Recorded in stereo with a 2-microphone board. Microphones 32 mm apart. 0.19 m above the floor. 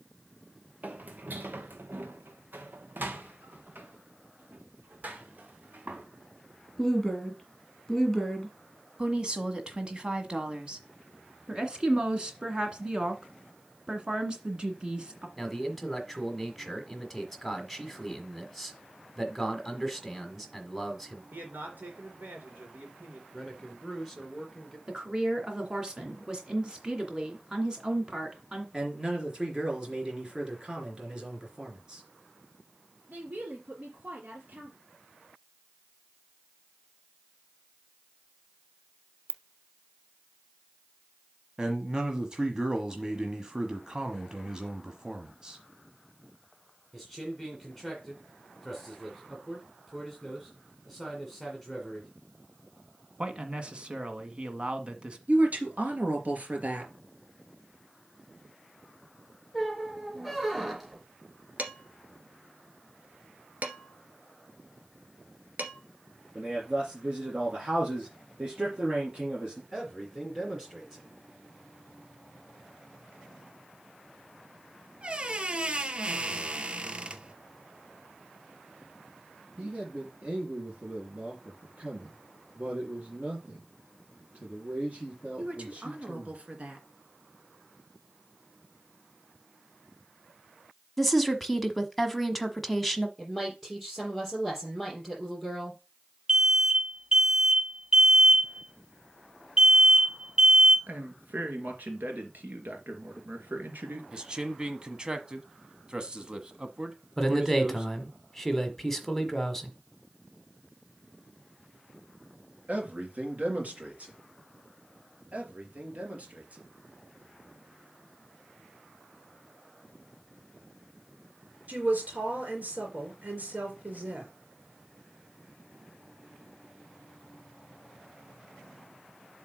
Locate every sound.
0.8 s footsteps: 45° right (ahead or behind), 1.4 m; by 6.0 s 50° right (ahead or behind), 4 m
6.8 s a woman speaking: 10° left (ahead or behind), 3.5 m
9.0 s a woman speaking: 25° right (ahead or behind), 1.8 m
11.5 s a woman speaking: 25° right (ahead or behind), 1.9 m
15.4 s a man speaking: 5° left (ahead or behind), 1.7 m
21.3 s a man speaking: 60° right (ahead or behind), 3 m
23.3 s a man speaking: centre (ahead or behind), 2.5 m
24.9 s a woman speaking: 25° right (ahead or behind), 2.5 m
28.7 s a man speaking: 20° right (ahead or behind), 3.5 m
33.1 s a woman speaking: 50° right (ahead or behind), 3 m
39.3 s a ringtone: 50° right (ahead or behind), 0.6 m
41.6 s a man speaking: 20° right (ahead or behind), 1.3 m
46.9 s a man speaking: 5° left (ahead or behind), 2 m
53.2 s a man speaking: 25° right (ahead or behind), 1.3 m
55.3 s a woman speaking: 45° right (ahead or behind), 2.5 m
59.5 s a squeak: 5° right (ahead or behind), 2.5 m
61.6 s dishes clattering: 55° right (ahead or behind), 1.8 m
66.3 s a man speaking: 25° right (ahead or behind), 2.5 m
69.7 s a man speaking: 15° right (ahead or behind), 2.5 m
75.0 s a squeak: 30° right (ahead or behind), 0.8 m
79.6 s a man speaking: 25° right (ahead or behind), 3 m
85.4 s a woman speaking: 35° right (ahead or behind), 2.5 m
91.0 s a woman speaking: 5° left (ahead or behind), 1.1 m
93.2 s a woman speaking: 5° right (ahead or behind), 3.5 m
96.3 s an alarm: 15° right (ahead or behind), 0.8 m
100.9 s a man speaking: 60° right (ahead or behind), 2.5 m
104.1 s a man speaking: 25° right (ahead or behind), 1.1 m
107.2 s a man speaking: 10° left (ahead or behind), 1.3 m
112.7 s a man speaking: 45° right (ahead or behind), 3.5 m
115.3 s a man speaking: 40° right (ahead or behind), 3 m
121.7 s a woman speaking: 50° right (ahead or behind), 3.5 m